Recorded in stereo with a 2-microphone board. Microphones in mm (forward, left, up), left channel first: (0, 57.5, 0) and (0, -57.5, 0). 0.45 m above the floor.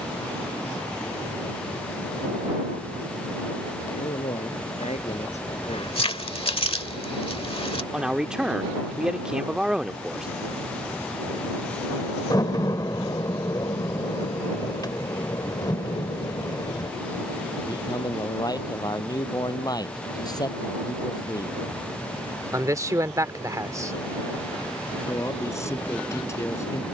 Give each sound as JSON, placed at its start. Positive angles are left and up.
{"t": 3.9, "sound": "a man speaking", "side_deg": 75}
{"t": 5.5, "sound": "keys jangling", "side_deg": 55}
{"t": 7.9, "sound": "a man speaking", "side_deg": -10}
{"t": 12.3, "sound": "a door slam", "side_deg": 35}
{"t": 17.6, "sound": "a man speaking", "side_deg": 35}
{"t": 22.5, "sound": "a man speaking", "side_deg": -30}
{"t": 25.1, "sound": "a man speaking", "side_deg": 25}